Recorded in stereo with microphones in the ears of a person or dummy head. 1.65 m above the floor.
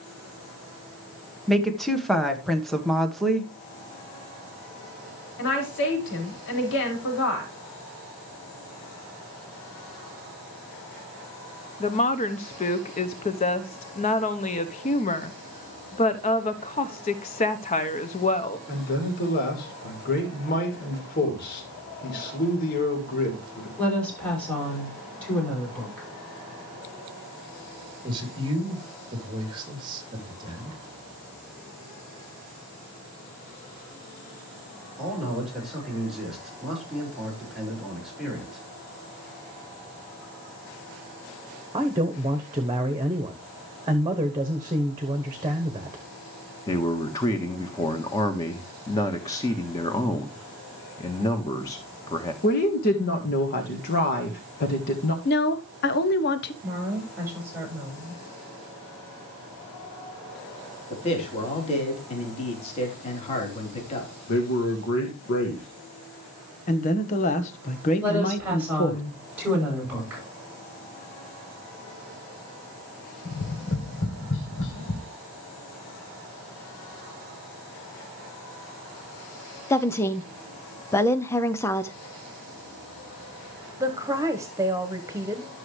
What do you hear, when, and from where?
1.5 s a woman speaking: centre (ahead or behind), 1.4 m
5.4 s a woman speaking: 65° left (ahead or behind), 5 m
11.8 s a woman speaking: 30° left (ahead or behind), 0.9 m
18.7 s a man speaking: 50° left (ahead or behind), 4.5 m
23.8 s a woman speaking: 5° left (ahead or behind), 6 m
28.0 s a man speaking: 25° right (ahead or behind), 3 m
35.0 s a man speaking: 5° right (ahead or behind), 5.5 m
41.7 s a man speaking: 15° right (ahead or behind), 1.1 m
46.7 s a man speaking: 20° left (ahead or behind), 1.4 m
52.4 s a woman speaking: 50° left (ahead or behind), 1.6 m
55.2 s a woman speaking: 55° left (ahead or behind), 1.0 m
56.6 s a woman speaking: 15° right (ahead or behind), 8 m
60.9 s a man speaking: 30° left (ahead or behind), 4 m
64.3 s a man speaking: 60° left (ahead or behind), 1.6 m
66.7 s a man speaking: 40° left (ahead or behind), 1.4 m
68.0 s a woman speaking: 10° right (ahead or behind), 9.5 m
73.2 s tapping: 65° left (ahead or behind), 2.5 m
79.7 s a woman speaking: 15° left (ahead or behind), 0.5 m
83.8 s a woman speaking: 10° right (ahead or behind), 1.3 m